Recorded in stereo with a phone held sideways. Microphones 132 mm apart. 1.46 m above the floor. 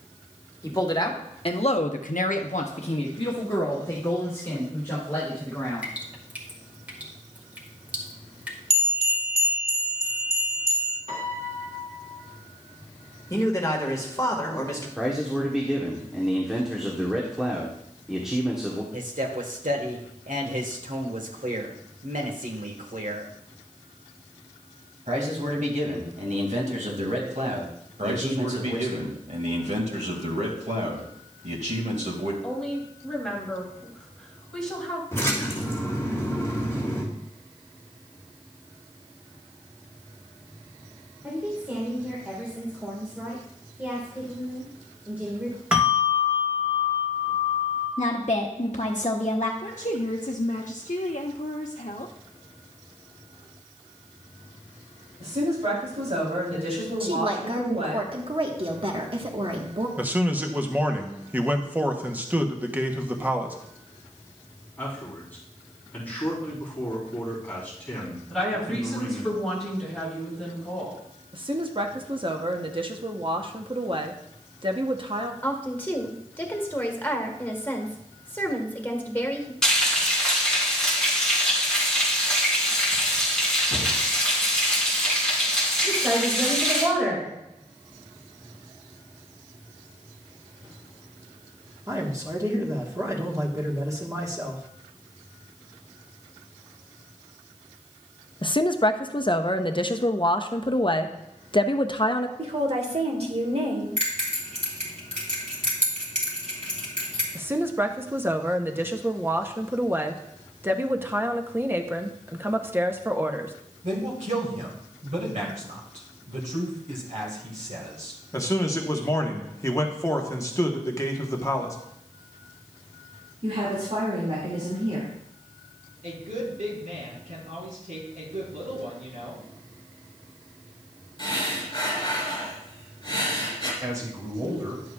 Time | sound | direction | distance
0.6 | a man speaking | 25° left (ahead or behind) | 1.4 m
5.8 | dripping | 10° right (ahead or behind) | 1.6 m
8.7 | a bell | 55° right (ahead or behind) | 2.5 m
11.1 | a piano | 55° right (ahead or behind) | 2 m
13.3 | a man speaking | 25° left (ahead or behind) | 1.8 m
15.0 | a man speaking | 5° right (ahead or behind) | 1.1 m
18.9 | a man speaking | 75° right (ahead or behind) | 1.5 m
25.1 | a man speaking | 65° right (ahead or behind) | 2.5 m
28.0 | a man speaking | 65° right (ahead or behind) | 2 m
32.4 | a woman speaking | 5° left (ahead or behind) | 3 m
35.1 | a splash | 20° left (ahead or behind) | 2.5 m
41.2 | a woman speaking | 10° right (ahead or behind) | 1.8 m
45.7 | a bell | 10° right (ahead or behind) | 5 m
48.0 | a woman speaking | 60° left (ahead or behind) | 0.8 m
49.6 | a woman speaking | 70° left (ahead or behind) | 0.8 m
55.2 | a woman speaking | 55° right (ahead or behind) | 3.5 m
57.0 | a woman speaking | 40° right (ahead or behind) | 1.4 m
60.0 | a man speaking | 10° right (ahead or behind) | 0.9 m
64.8 | a man speaking | 10° left (ahead or behind) | 4 m
68.3 | a woman speaking | centre (ahead or behind) | 4 m
71.3 | a woman speaking | 40° right (ahead or behind) | 0.9 m
75.4 | a woman speaking | 15° left (ahead or behind) | 1.6 m
79.6 | frying | 5° left (ahead or behind) | 4 m
85.8 | a woman speaking | 10° right (ahead or behind) | 2.5 m
91.9 | a man speaking | 25° right (ahead or behind) | 1.5 m
98.4 | a woman speaking | 40° left (ahead or behind) | 0.6 m
102.4 | a woman speaking | 50° right (ahead or behind) | 1.5 m
104.0 | a bell | 65° right (ahead or behind) | 2.5 m
107.3 | a woman speaking | 15° right (ahead or behind) | 0.8 m
113.8 | a man speaking | 65° right (ahead or behind) | 1.8 m
118.3 | a man speaking | 25° left (ahead or behind) | 1.2 m
123.4 | a woman speaking | 55° right (ahead or behind) | 2 m
126.0 | a woman speaking | 75° right (ahead or behind) | 4.5 m
131.2 | breathing | 35° left (ahead or behind) | 4 m
133.8 | a man speaking | 25° right (ahead or behind) | 3 m